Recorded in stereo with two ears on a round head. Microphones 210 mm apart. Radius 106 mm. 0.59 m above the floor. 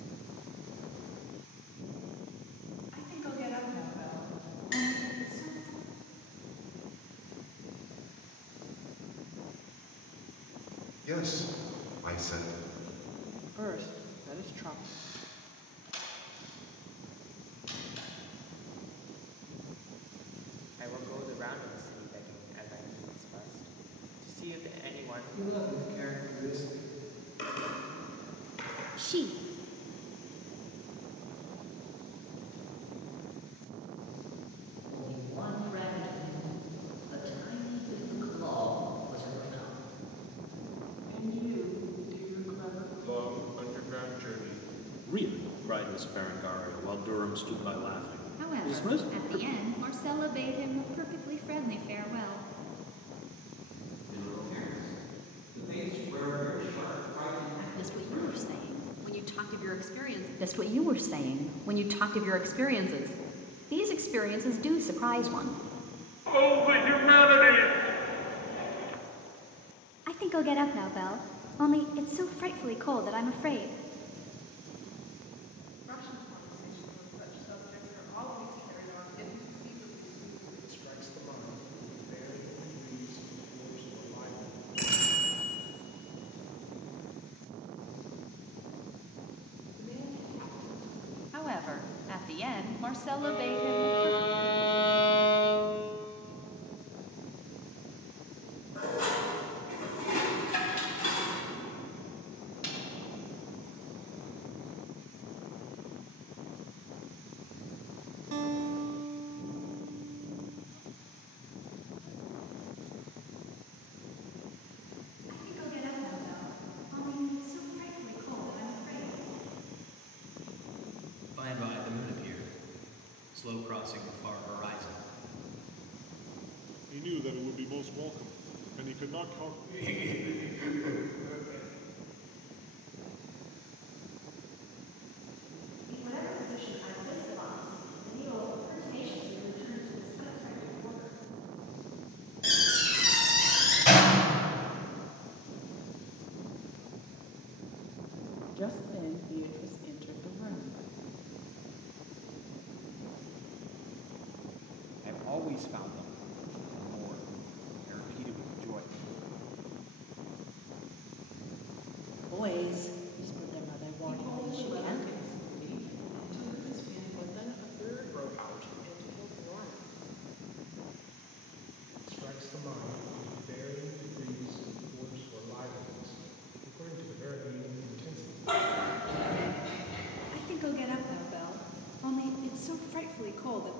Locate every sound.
2.9 s a woman speaking: 40° left (ahead or behind), 3.5 m
4.7 s a clink: 50° left (ahead or behind), 3.5 m
11.1 s a man speaking: 55° left (ahead or behind), 2.5 m
13.3 s a woman speaking: 15° right (ahead or behind), 0.9 m
14.8 s a camera shutter: 80° left, 5.5 m
20.8 s a man speaking: 15° right (ahead or behind), 1.2 m
25.3 s a man speaking: 55° left (ahead or behind), 4 m
27.4 s typing on a keyboard: 50° left (ahead or behind), 5 m
29.0 s a woman speaking: 15° right (ahead or behind), 0.6 m
34.9 s a man speaking: 80° left, 6.5 m
41.1 s a woman speaking: 20° left (ahead or behind), 4 m
43.0 s a man speaking: 5° right (ahead or behind), 2.5 m
45.1 s a man speaking: 20° left (ahead or behind), 1.0 m
48.4 s a woman speaking: 35° right (ahead or behind), 1.0 m
54.1 s a man speaking: 60° left (ahead or behind), 5 m
57.8 s a woman speaking: 60° left (ahead or behind), 1.3 m
60.4 s a woman speaking: 10° right (ahead or behind), 0.8 m
66.3 s a shout: 40° left (ahead or behind), 1.5 m
70.1 s a woman speaking: 5° left (ahead or behind), 0.7 m
75.9 s a woman speaking: 45° left (ahead or behind), 3 m
80.7 s a man speaking: 35° left (ahead or behind), 3 m
84.8 s a bicycle bell: 40° left (ahead or behind), 4.5 m
89.8 s a woman speaking: 30° left (ahead or behind), 1.9 m
91.3 s a woman speaking: centre (ahead or behind), 1.0 m
93.2 s a violin: 20° left (ahead or behind), 0.5 m
98.8 s dishes clattering: 35° left (ahead or behind), 3 m
102.6 s a snare drum: 40° left (ahead or behind), 3.5 m
108.3 s a guitar: 60° right (ahead or behind), 0.8 m
115.3 s a woman speaking: 40° left (ahead or behind), 5 m
121.4 s a man speaking: 40° right (ahead or behind), 2 m
126.9 s a man speaking: 30° right (ahead or behind), 0.6 m
129.7 s laughter: 15° right (ahead or behind), 3 m
135.9 s a woman speaking: 70° left (ahead or behind), 3.5 m
142.4 s a door slam: 40° left (ahead or behind), 2.5 m
148.6 s a woman speaking: 20° left (ahead or behind), 0.7 m
155.0 s a man speaking: 30° right (ahead or behind), 0.7 m
158.9 s a snare drum: 70° left (ahead or behind), 4.5 m
162.3 s a woman speaking: 25° left (ahead or behind), 1.3 m
164.1 s a woman speaking: 80° left, 6 m
167.2 s a woman speaking: 30° left (ahead or behind), 1.6 m
172.1 s a man speaking: 5° right (ahead or behind), 2.0 m
178.5 s a dog barking: 55° left (ahead or behind), 6 m
180.3 s a woman speaking: 35° left (ahead or behind), 1.4 m